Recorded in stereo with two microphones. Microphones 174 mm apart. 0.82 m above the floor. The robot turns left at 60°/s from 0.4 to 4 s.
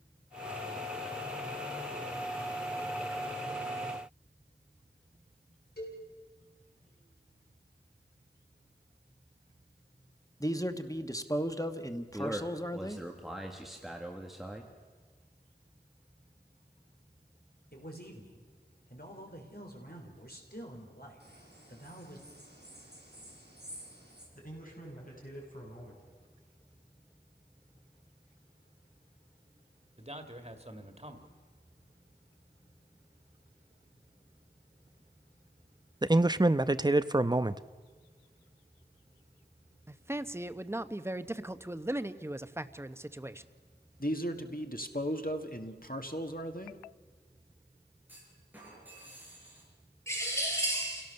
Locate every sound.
5.8 s a cowbell: 65° left (ahead or behind), 6 m
10.4 s a man speaking: 20° left (ahead or behind), 1.2 m
12.1 s a man speaking: centre (ahead or behind), 1.6 m
17.7 s a man speaking: 60° left (ahead or behind), 4 m
21.2 s a bird: 75° right (ahead or behind), 6.5 m
24.4 s a man speaking: 50° left (ahead or behind), 6 m
30.0 s a man speaking: 35° right (ahead or behind), 1.8 m
36.0 s a man speaking: 25° right (ahead or behind), 0.6 m
39.9 s a man speaking: 15° right (ahead or behind), 0.7 m
44.0 s a man speaking: 55° left (ahead or behind), 1.6 m
48.1 s a clunk: 10° right (ahead or behind), 6.5 m
50.1 s a bird: 15° left (ahead or behind), 4.5 m